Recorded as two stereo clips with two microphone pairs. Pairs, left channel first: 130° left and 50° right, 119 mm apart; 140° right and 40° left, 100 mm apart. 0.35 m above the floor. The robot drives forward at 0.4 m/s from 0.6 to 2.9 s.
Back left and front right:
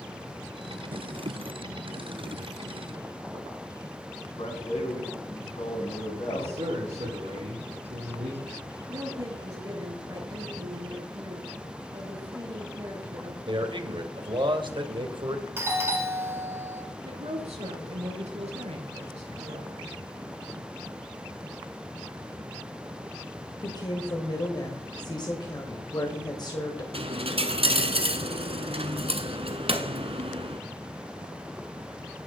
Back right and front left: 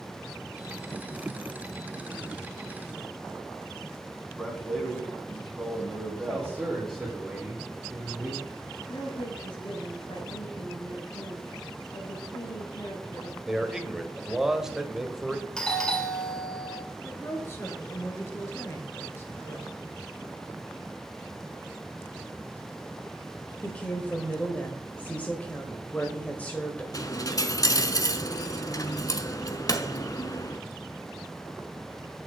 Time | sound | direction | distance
4.4 | a man speaking | 135° left | 3.5 m
6.3 | a man speaking | 40° right | 3.5 m
8.9 | a woman speaking | 110° right | 5 m
13.5 | a man speaking | 40° right | 1.5 m
15.6 | a doorbell | 70° right | 1.5 m
17.1 | a woman speaking | 75° right | 4.5 m
23.6 | a woman speaking | 155° left | 1.4 m
26.9 | a dropped coin | 85° right | 1.0 m